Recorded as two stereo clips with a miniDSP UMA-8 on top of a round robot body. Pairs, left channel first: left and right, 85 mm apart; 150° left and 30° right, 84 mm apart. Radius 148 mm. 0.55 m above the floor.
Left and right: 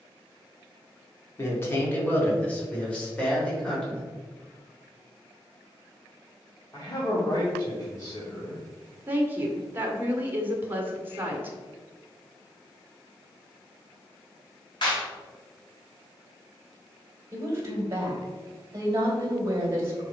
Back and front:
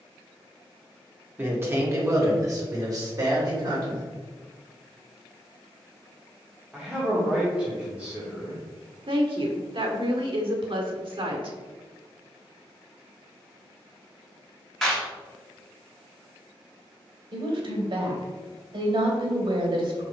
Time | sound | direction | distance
1.4 | a man speaking | 35° left | 2.5 m
6.7 | a man speaking | 45° left | 2.5 m
9.1 | a woman speaking | 25° right | 2 m
14.8 | a clap | 65° left | 3.5 m
17.3 | a woman speaking | 35° right | 3 m